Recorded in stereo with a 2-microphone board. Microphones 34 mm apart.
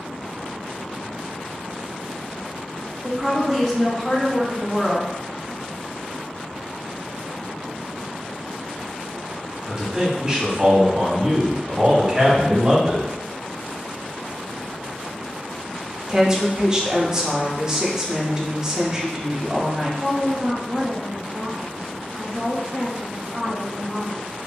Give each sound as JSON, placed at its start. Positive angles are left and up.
{"t": 3.0, "sound": "a woman speaking", "side_deg": 5, "distance_m": 0.9}
{"t": 9.7, "sound": "a man speaking", "side_deg": -15, "distance_m": 1.3}
{"t": 16.1, "sound": "a woman speaking", "side_deg": -20, "distance_m": 0.6}
{"t": 20.0, "sound": "a woman speaking", "side_deg": 10, "distance_m": 0.7}